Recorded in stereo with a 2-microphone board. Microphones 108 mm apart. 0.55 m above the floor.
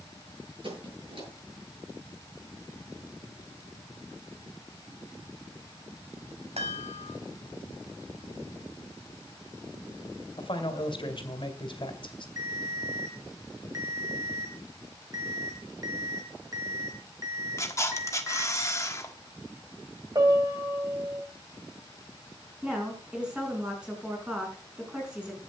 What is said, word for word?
A final illustration will make these facts easy. No, it is seldom locked till four o'clock. The clerk sees it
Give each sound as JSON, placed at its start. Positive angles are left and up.
{"t": 0.6, "sound": "a squeak", "side_deg": -50, "distance_m": 7.5}
{"t": 6.6, "sound": "a chime", "side_deg": -70, "distance_m": 4.0}
{"t": 10.4, "sound": "a man speaking", "side_deg": 50, "distance_m": 2.0}
{"t": 12.4, "sound": "a ringtone", "side_deg": -30, "distance_m": 3.0}
{"t": 17.6, "sound": "a camera shutter", "side_deg": 25, "distance_m": 1.4}
{"t": 20.1, "sound": "a piano", "side_deg": -40, "distance_m": 2.5}
{"t": 22.6, "sound": "a woman speaking", "side_deg": -10, "distance_m": 5.0}